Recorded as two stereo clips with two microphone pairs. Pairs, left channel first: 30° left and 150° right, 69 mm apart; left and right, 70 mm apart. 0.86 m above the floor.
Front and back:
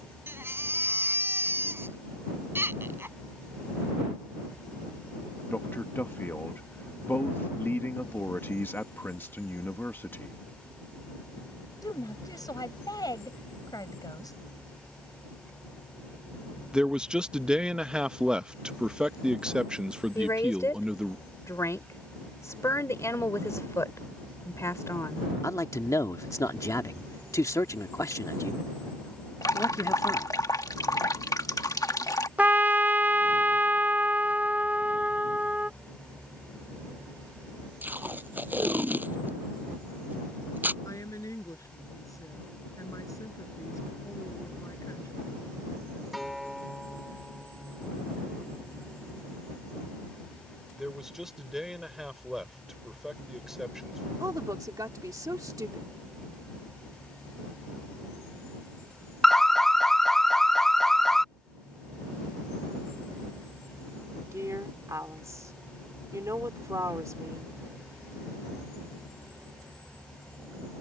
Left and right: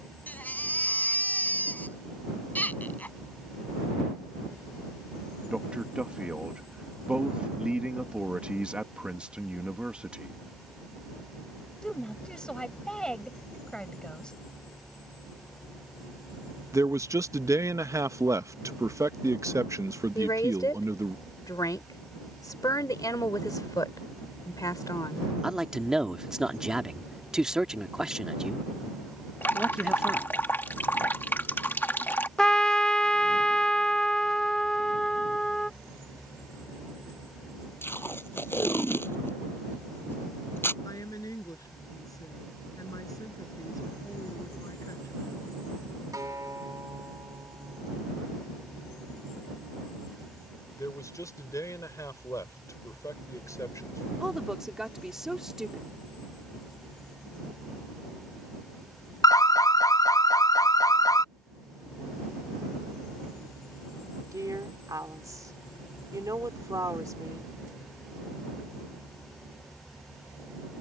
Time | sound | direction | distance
0.3 | a baby crying | 155° left | ?
5.5 | a man speaking | 20° right | ?
11.8 | a woman speaking | 15° left | ?
16.7 | a man speaking | 80° right | ?
20.1 | a woman speaking | 70° left | ?
25.4 | a man speaking | 10° right | ?
29.4 | dripping | 35° left | ?
32.4 | a trumpet | 160° left | ?
37.8 | tape being pulled | 145° left | ?
40.9 | a woman speaking | 60° left | ?
46.1 | a guitar | 65° right | ?
50.8 | a man speaking | 125° left | ?
54.2 | a woman speaking | 170° right | ?
59.2 | an alarm | 110° left | ?
64.3 | a woman speaking | 115° right | ?